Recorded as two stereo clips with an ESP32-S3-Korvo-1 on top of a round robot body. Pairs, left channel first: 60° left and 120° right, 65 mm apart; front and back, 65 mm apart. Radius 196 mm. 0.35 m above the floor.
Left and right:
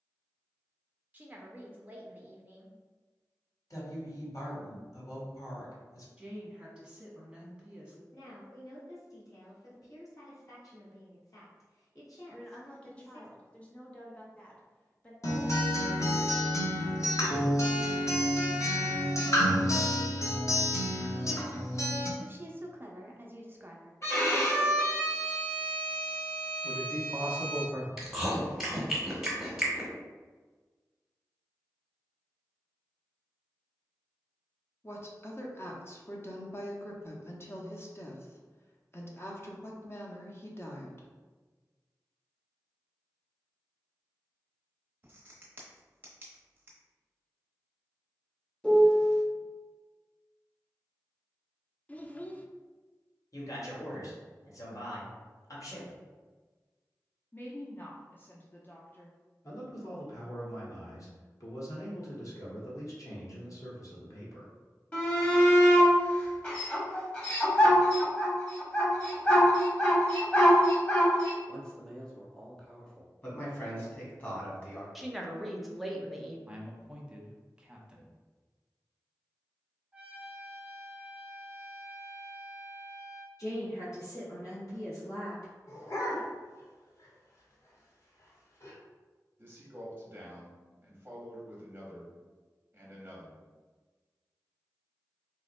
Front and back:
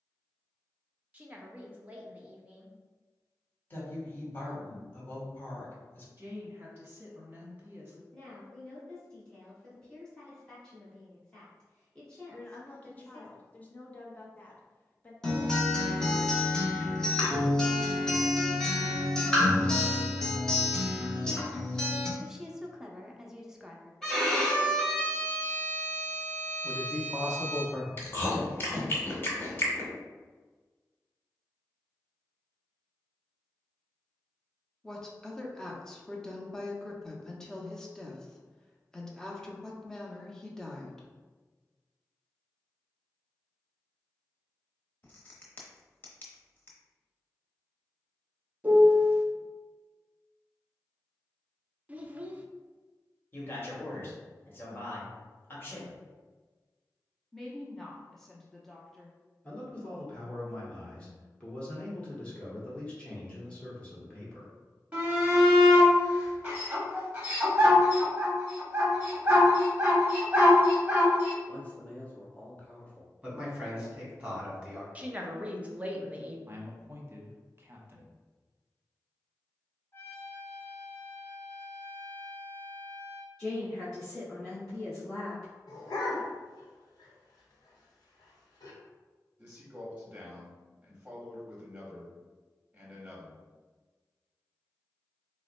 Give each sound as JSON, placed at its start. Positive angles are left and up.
{"t": 1.1, "sound": "a woman speaking", "azimuth_deg": -145, "distance_m": 0.8}
{"t": 3.7, "sound": "a woman speaking", "azimuth_deg": 55, "distance_m": 1.9}
{"t": 6.2, "sound": "a woman speaking", "azimuth_deg": 175, "distance_m": 1.4}
{"t": 8.1, "sound": "a woman speaking", "azimuth_deg": 80, "distance_m": 1.8}
{"t": 12.3, "sound": "a woman speaking", "azimuth_deg": 15, "distance_m": 1.0}
{"t": 15.2, "sound": "a guitar", "azimuth_deg": 80, "distance_m": 1.2}
{"t": 22.2, "sound": "a woman speaking", "azimuth_deg": -105, "distance_m": 0.9}
{"t": 24.0, "sound": "a violin", "azimuth_deg": 80, "distance_m": 1.6}
{"t": 26.6, "sound": "a man speaking", "azimuth_deg": -75, "distance_m": 0.9}
{"t": 28.0, "sound": "chewing", "azimuth_deg": -40, "distance_m": 1.9}
{"t": 34.8, "sound": "a woman speaking", "azimuth_deg": 75, "distance_m": 1.0}
{"t": 45.0, "sound": "a crack", "azimuth_deg": -60, "distance_m": 1.0}
{"t": 48.6, "sound": "a piano", "azimuth_deg": 130, "distance_m": 0.8}
{"t": 51.9, "sound": "a child speaking", "azimuth_deg": 120, "distance_m": 0.6}
{"t": 53.3, "sound": "a man speaking", "azimuth_deg": 50, "distance_m": 1.6}
{"t": 57.3, "sound": "a woman speaking", "azimuth_deg": 85, "distance_m": 0.9}
{"t": 59.4, "sound": "a man speaking", "azimuth_deg": 70, "distance_m": 1.8}
{"t": 64.9, "sound": "a shout", "azimuth_deg": 115, "distance_m": 1.4}
{"t": 71.5, "sound": "a man speaking", "azimuth_deg": -5, "distance_m": 1.5}
{"t": 73.2, "sound": "a man speaking", "azimuth_deg": 110, "distance_m": 2.0}
{"t": 75.0, "sound": "a woman speaking", "azimuth_deg": 150, "distance_m": 0.9}
{"t": 76.5, "sound": "a man speaking", "azimuth_deg": 170, "distance_m": 1.1}
{"t": 79.9, "sound": "a trumpet", "azimuth_deg": -50, "distance_m": 0.8}
{"t": 83.4, "sound": "a woman speaking", "azimuth_deg": 80, "distance_m": 1.9}
{"t": 85.7, "sound": "a dog barking", "azimuth_deg": 15, "distance_m": 0.9}
{"t": 89.4, "sound": "a man speaking", "azimuth_deg": -135, "distance_m": 1.4}